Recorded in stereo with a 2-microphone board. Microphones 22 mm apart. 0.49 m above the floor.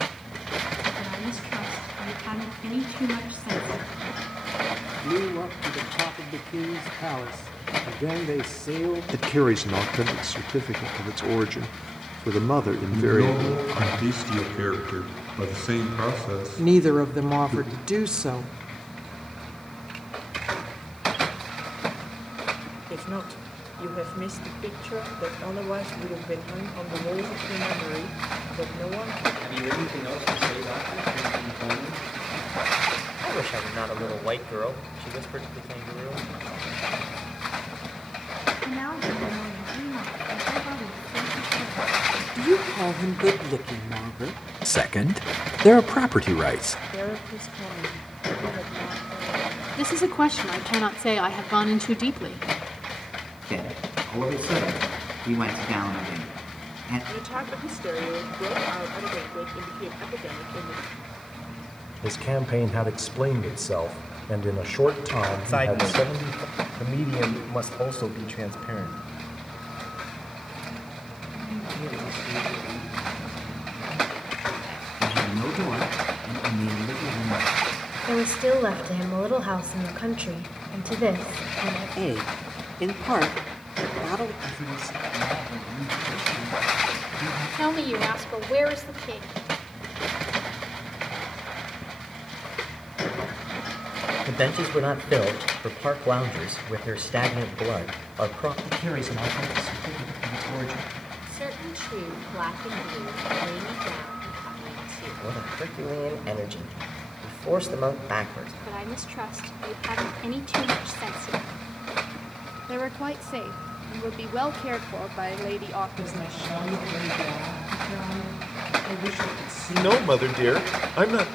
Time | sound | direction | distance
1.0 | a woman speaking | 50° right (ahead or behind) | 5.5 m
4.7 | a man speaking | 25° left (ahead or behind) | 1.2 m
9.1 | a man speaking | 20° right (ahead or behind) | 0.7 m
12.9 | a man speaking | 35° right (ahead or behind) | 6 m
16.6 | a woman speaking | 35° right (ahead or behind) | 1.0 m
22.9 | a woman speaking | 5° right (ahead or behind) | 2 m
29.4 | a man speaking | 55° right (ahead or behind) | 8 m
33.2 | a man speaking | 30° right (ahead or behind) | 1.7 m
38.6 | a woman speaking | 65° left (ahead or behind) | 3.5 m
42.4 | a woman speaking | 25° right (ahead or behind) | 1.3 m
44.6 | a man speaking | 20° left (ahead or behind) | 0.7 m
46.9 | a woman speaking | 50° left (ahead or behind) | 1.7 m
49.8 | a woman speaking | 40° left (ahead or behind) | 1.2 m
53.5 | a man speaking | 75° right (ahead or behind) | 5 m
57.1 | a woman speaking | 35° right (ahead or behind) | 1.3 m
62.0 | a man speaking | 5° left (ahead or behind) | 2.5 m
65.5 | a man speaking | 50° left (ahead or behind) | 2 m
71.3 | a man speaking | 65° right (ahead or behind) | 9.5 m
75.0 | a man speaking | 15° left (ahead or behind) | 6.5 m
78.1 | a woman speaking | 60° right (ahead or behind) | 1.9 m
82.0 | a man speaking | centre (ahead or behind) | 1.4 m
84.4 | a man speaking | 10° left (ahead or behind) | 3 m
87.6 | a woman speaking | 5° right (ahead or behind) | 1.8 m
94.3 | a man speaking | 65° right (ahead or behind) | 1.9 m
98.6 | a man speaking | 25° right (ahead or behind) | 3.5 m
101.3 | a woman speaking | 55° right (ahead or behind) | 2 m
105.2 | a man speaking | 35° right (ahead or behind) | 2 m
108.7 | a woman speaking | 45° right (ahead or behind) | 1.5 m
112.7 | a woman speaking | 20° right (ahead or behind) | 0.7 m
116.0 | a woman speaking | 30° right (ahead or behind) | 10 m
119.7 | a man speaking | 20° right (ahead or behind) | 1.4 m